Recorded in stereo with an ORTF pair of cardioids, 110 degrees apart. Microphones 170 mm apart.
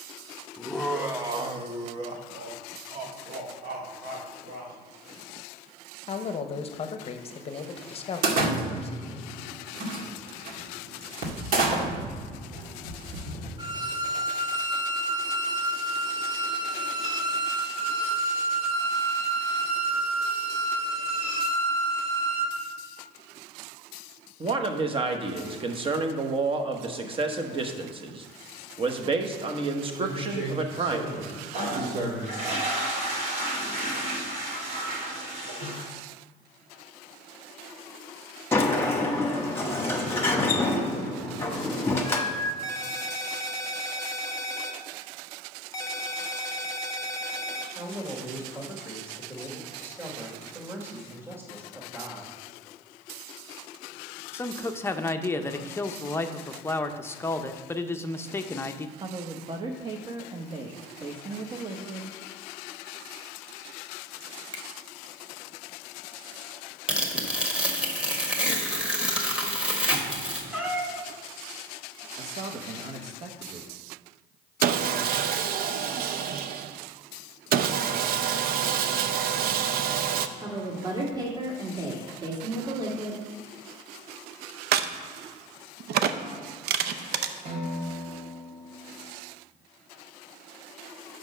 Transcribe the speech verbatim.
How little those clever breeds have been able to discover. One of his ideas concerning the law of the successive distances was based on the inscription of a triangle. How little these clever priests have been able to discover the mercy and justice of God. Some cooks have an idea that it kills the life of a flour to scald it, but it is a mistaken idea. Cover with buttered paper and bake, baking with a lid. I saw the thing unexpectedly. Cover with buttered paper and bake, baking with a liquid.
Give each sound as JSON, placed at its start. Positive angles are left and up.
{"t": 0.6, "sound": "laughter", "azimuth_deg": 10, "distance_m": 0.8}
{"t": 6.1, "sound": "a man speaking", "azimuth_deg": 35, "distance_m": 0.7}
{"t": 8.2, "sound": "a door slam", "azimuth_deg": -60, "distance_m": 1.9}
{"t": 13.6, "sound": "a violin", "azimuth_deg": -25, "distance_m": 1.2}
{"t": 17.8, "sound": "a violin", "azimuth_deg": -65, "distance_m": 1.7}
{"t": 24.4, "sound": "a man speaking", "azimuth_deg": -35, "distance_m": 1.0}
{"t": 30.0, "sound": "a man speaking", "azimuth_deg": -70, "distance_m": 3.0}
{"t": 31.5, "sound": "a toilet flushing", "azimuth_deg": -55, "distance_m": 2.5}
{"t": 38.5, "sound": "a sliding door", "azimuth_deg": 15, "distance_m": 1.2}
{"t": 42.6, "sound": "a ringtone", "azimuth_deg": 15, "distance_m": 0.9}
{"t": 47.8, "sound": "a man speaking", "azimuth_deg": -15, "distance_m": 1.8}
{"t": 54.3, "sound": "a man speaking", "azimuth_deg": 15, "distance_m": 0.6}
{"t": 59.0, "sound": "a woman speaking", "azimuth_deg": -30, "distance_m": 0.8}
{"t": 64.5, "sound": "a finger snap", "azimuth_deg": 25, "distance_m": 0.8}
{"t": 66.9, "sound": "tearing paper", "azimuth_deg": -5, "distance_m": 1.5}
{"t": 70.5, "sound": "a cat meowing", "azimuth_deg": -10, "distance_m": 1.3}
{"t": 72.2, "sound": "a man speaking", "azimuth_deg": -45, "distance_m": 0.8}
{"t": 74.6, "sound": "sawing", "azimuth_deg": -60, "distance_m": 0.5}
{"t": 80.4, "sound": "a woman speaking", "azimuth_deg": -25, "distance_m": 1.9}
{"t": 84.7, "sound": "a crack", "azimuth_deg": -70, "distance_m": 0.6}
{"t": 87.5, "sound": "a guitar", "azimuth_deg": -70, "distance_m": 2.5}